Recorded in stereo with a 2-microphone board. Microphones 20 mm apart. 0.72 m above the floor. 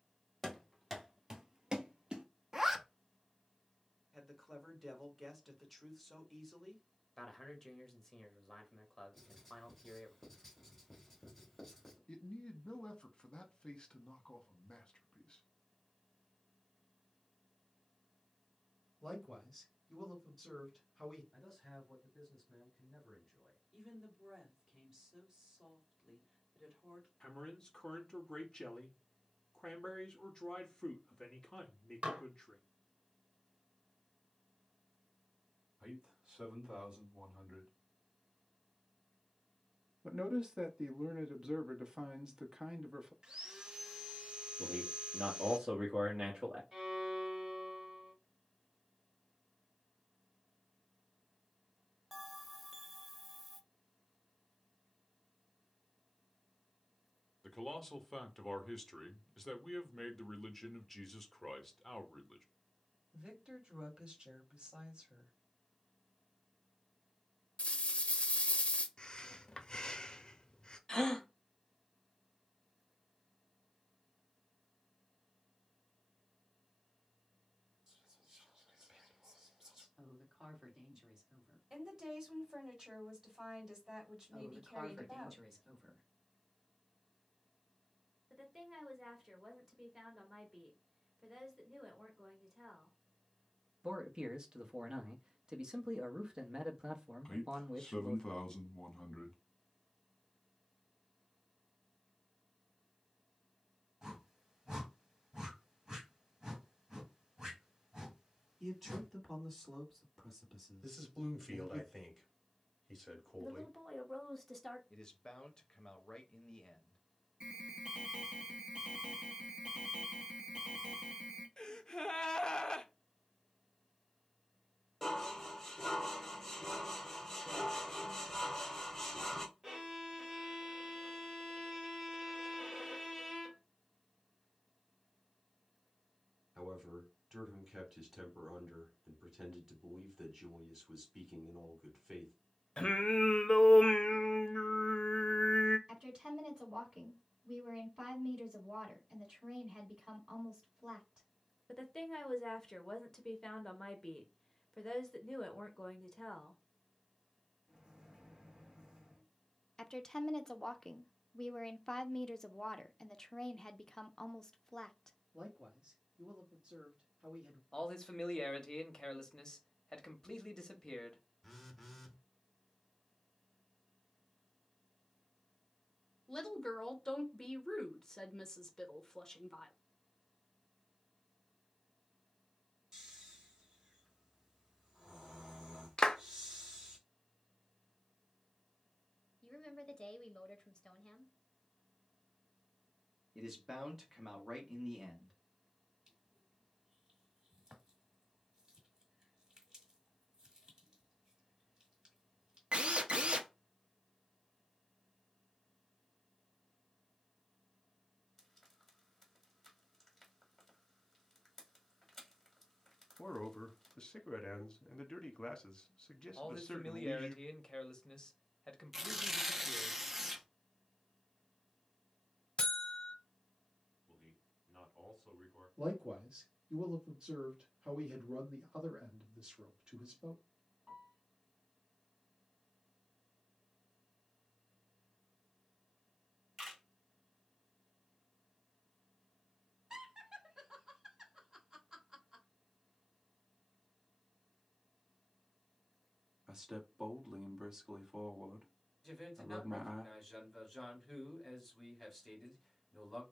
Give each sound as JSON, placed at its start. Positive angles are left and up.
{"t": 0.4, "sound": "running footsteps", "side_deg": 5, "distance_m": 1.4}
{"t": 2.5, "sound": "a zipper", "side_deg": -20, "distance_m": 0.5}
{"t": 4.1, "sound": "a man speaking", "side_deg": 0, "distance_m": 1.1}
{"t": 7.2, "sound": "a man speaking", "side_deg": 10, "distance_m": 1.1}
{"t": 9.1, "sound": "writing", "side_deg": 5, "distance_m": 2.0}
{"t": 12.1, "sound": "a man speaking", "side_deg": 45, "distance_m": 0.8}
{"t": 19.0, "sound": "a man speaking", "side_deg": 5, "distance_m": 2.0}
{"t": 21.3, "sound": "a man speaking", "side_deg": 5, "distance_m": 2.0}
{"t": 23.7, "sound": "a woman speaking", "side_deg": -30, "distance_m": 2.0}
{"t": 27.2, "sound": "a man speaking", "side_deg": 40, "distance_m": 1.0}
{"t": 32.0, "sound": "dishes clattering", "side_deg": -75, "distance_m": 1.0}
{"t": 35.8, "sound": "a man speaking", "side_deg": -30, "distance_m": 2.0}
{"t": 40.0, "sound": "a man speaking", "side_deg": -35, "distance_m": 1.0}
{"t": 43.2, "sound": "sawing", "side_deg": -35, "distance_m": 0.8}
{"t": 44.6, "sound": "a man speaking", "side_deg": -45, "distance_m": 1.0}
{"t": 46.7, "sound": "a violin", "side_deg": -40, "distance_m": 2.0}
{"t": 52.1, "sound": "a bell", "side_deg": -5, "distance_m": 0.5}
{"t": 57.4, "sound": "a man speaking", "side_deg": 5, "distance_m": 0.9}
{"t": 63.1, "sound": "a woman speaking", "side_deg": -50, "distance_m": 1.5}
{"t": 67.6, "sound": "a rattle", "side_deg": 75, "distance_m": 0.5}
{"t": 69.0, "sound": "breathing", "side_deg": 40, "distance_m": 0.5}
{"t": 70.9, "sound": "a gasp", "side_deg": 30, "distance_m": 0.9}
{"t": 77.9, "sound": "whispering", "side_deg": -25, "distance_m": 1.4}
{"t": 80.0, "sound": "a woman speaking", "side_deg": -30, "distance_m": 1.5}
{"t": 81.7, "sound": "a woman speaking", "side_deg": -30, "distance_m": 2.0}
{"t": 84.3, "sound": "a woman speaking", "side_deg": -10, "distance_m": 1.6}
{"t": 88.3, "sound": "a woman speaking", "side_deg": -15, "distance_m": 1.9}
{"t": 93.8, "sound": "a man speaking", "side_deg": -40, "distance_m": 0.7}
{"t": 97.2, "sound": "a man speaking", "side_deg": 30, "distance_m": 1.0}
{"t": 104.0, "sound": "a whoosh", "side_deg": -35, "distance_m": 2.0}
{"t": 108.6, "sound": "a man speaking", "side_deg": -5, "distance_m": 1.4}
{"t": 110.8, "sound": "a man speaking", "side_deg": -5, "distance_m": 1.8}
{"t": 113.4, "sound": "a woman speaking", "side_deg": 5, "distance_m": 0.9}
{"t": 114.9, "sound": "a man speaking", "side_deg": 30, "distance_m": 0.7}
{"t": 117.4, "sound": "an alarm", "side_deg": -40, "distance_m": 1.0}
{"t": 121.6, "sound": "a gasp", "side_deg": 35, "distance_m": 0.5}
{"t": 125.0, "sound": "dishes clattering", "side_deg": 10, "distance_m": 1.1}
{"t": 129.6, "sound": "a violin", "side_deg": -25, "distance_m": 1.2}
{"t": 136.6, "sound": "a man speaking", "side_deg": -20, "distance_m": 2.0}
{"t": 142.8, "sound": "singing", "side_deg": 40, "distance_m": 0.6}
{"t": 145.9, "sound": "a woman speaking", "side_deg": -35, "distance_m": 2.0}
{"t": 151.7, "sound": "a woman speaking", "side_deg": 20, "distance_m": 0.8}
{"t": 157.7, "sound": "a microwave", "side_deg": -40, "distance_m": 1.2}
{"t": 159.8, "sound": "a woman speaking", "side_deg": 25, "distance_m": 0.5}
{"t": 165.3, "sound": "a man speaking", "side_deg": -45, "distance_m": 1.0}
{"t": 167.7, "sound": "a man speaking", "side_deg": 30, "distance_m": 0.9}
{"t": 171.4, "sound": "a phone buzzing", "side_deg": 0, "distance_m": 0.8}
{"t": 176.3, "sound": "a woman speaking", "side_deg": 20, "distance_m": 0.8}
{"t": 182.9, "sound": "snoring", "side_deg": -30, "distance_m": 1.7}
{"t": 186.0, "sound": "a clap", "side_deg": 40, "distance_m": 0.5}
{"t": 189.4, "sound": "a woman speaking", "side_deg": 40, "distance_m": 0.7}
{"t": 193.3, "sound": "a man speaking", "side_deg": -5, "distance_m": 0.8}
{"t": 196.1, "sound": "crushing", "side_deg": -30, "distance_m": 1.7}
{"t": 202.7, "sound": "a drill", "side_deg": -60, "distance_m": 0.7}
{"t": 208.4, "sound": "frying", "side_deg": 5, "distance_m": 1.4}
{"t": 213.2, "sound": "a man speaking", "side_deg": 35, "distance_m": 0.9}
{"t": 216.3, "sound": "a man speaking", "side_deg": 30, "distance_m": 0.8}
{"t": 218.9, "sound": "tearing paper", "side_deg": -10, "distance_m": 0.5}
{"t": 222.6, "sound": "a buzzer", "side_deg": 40, "distance_m": 0.8}
{"t": 224.1, "sound": "a man speaking", "side_deg": 0, "distance_m": 2.0}
{"t": 225.8, "sound": "a man speaking", "side_deg": -35, "distance_m": 1.0}
{"t": 230.9, "sound": "a piano", "side_deg": -40, "distance_m": 2.0}
{"t": 236.6, "sound": "a camera shutter", "side_deg": -15, "distance_m": 2.0}
{"t": 239.9, "sound": "laughter", "side_deg": -25, "distance_m": 1.1}
{"t": 246.5, "sound": "a man speaking", "side_deg": -30, "distance_m": 1.2}
{"t": 249.0, "sound": "a man speaking", "side_deg": 0, "distance_m": 1.9}